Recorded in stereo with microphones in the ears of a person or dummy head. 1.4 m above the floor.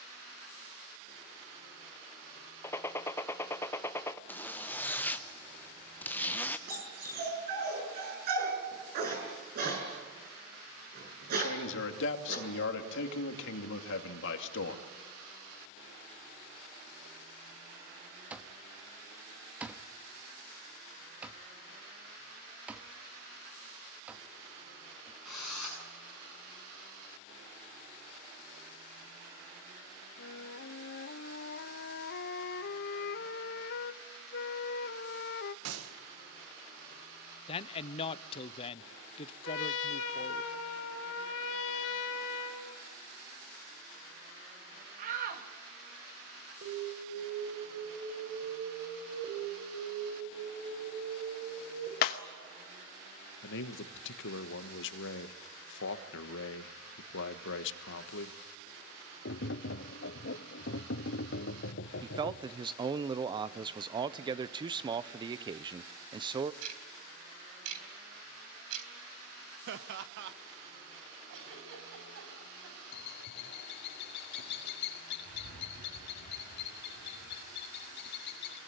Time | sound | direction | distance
2.6 | a gunshot | 15° left (ahead or behind) | 0.6 m
4.3 | a zipper | 10° left (ahead or behind) | 0.8 m
6.7 | a dog barking | 50° right (ahead or behind) | 7 m
11.4 | a man speaking | 70° left (ahead or behind) | 2.5 m
18.3 | an alarm clock | 10° right (ahead or behind) | 1.0 m
25.2 | a drill | centre (ahead or behind) | 9 m
30.2 | a flute | 60° left (ahead or behind) | 0.7 m
35.6 | a gunshot | 85° right | 1.3 m
37.5 | a man speaking | 30° left (ahead or behind) | 0.6 m
39.4 | a trumpet | 70° left (ahead or behind) | 2 m
45.0 | a shout | 45° right (ahead or behind) | 2.5 m
46.6 | an alarm | 55° right (ahead or behind) | 8.5 m
52.0 | breaking glass | 45° left (ahead or behind) | 1.0 m
53.4 | a man speaking | 70° left (ahead or behind) | 1.4 m
59.2 | tapping | 55° left (ahead or behind) | 0.7 m
62.0 | a man speaking | 20° right (ahead or behind) | 0.7 m
66.6 | ticking | 75° right (ahead or behind) | 3.5 m
69.7 | laughter | 60° right (ahead or behind) | 1.2 m
71.3 | a giggle | 70° right (ahead or behind) | 7 m
72.9 | a bird | 60° left (ahead or behind) | 2 m